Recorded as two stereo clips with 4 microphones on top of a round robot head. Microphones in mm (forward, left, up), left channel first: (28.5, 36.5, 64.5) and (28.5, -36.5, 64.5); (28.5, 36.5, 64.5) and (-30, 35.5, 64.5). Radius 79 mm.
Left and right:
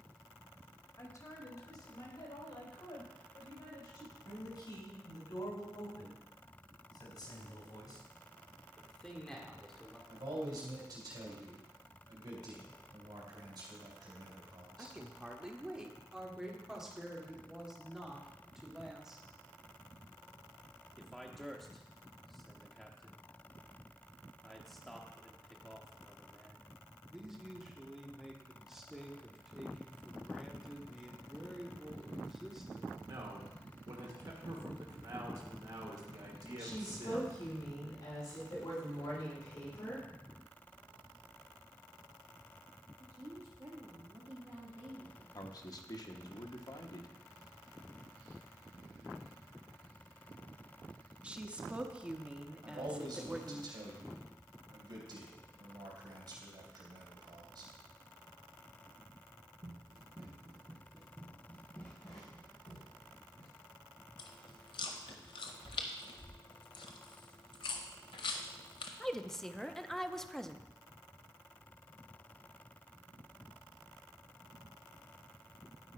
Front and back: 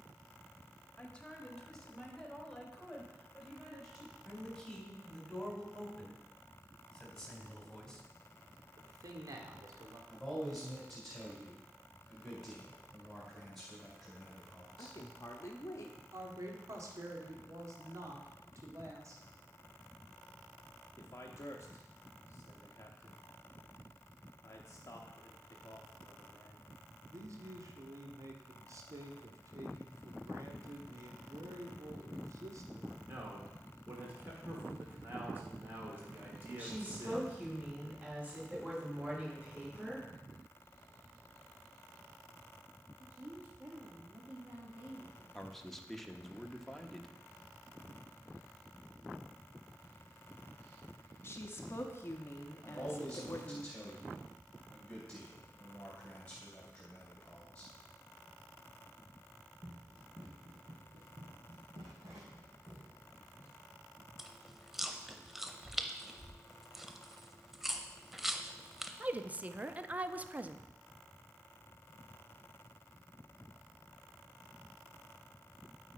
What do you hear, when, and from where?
1.0 s a woman speaking: 60° left, 1.7 m; by 4.2 s 95° left, 5.5 m
4.2 s a man speaking: 80° left, 3 m
8.8 s a man speaking: 170° left, 1.7 m
10.1 s a man speaking: 90° right, 3.5 m
14.8 s a woman speaking: 15° right, 0.9 m
16.1 s a woman speaking: 170° right, 1.9 m
21.0 s a man speaking: 5° left, 0.8 m
27.1 s a man speaking: 175° right, 1.4 m
33.0 s a man speaking: 125° right, 1.6 m
36.6 s a woman speaking: 115° left, 5 m
43.0 s a woman speaking: 135° right, 1.2 m
45.3 s a man speaking: 85° left, 1.0 m
51.2 s a woman speaking: 25° right, 0.8 m
52.6 s a man speaking: 80° right, 3 m
59.6 s running footsteps: 130° right, 3 m; by 63.5 s 120° left, 4.5 m
64.2 s chewing: 95° left, 0.5 m
69.0 s a woman speaking: 165° left, 0.6 m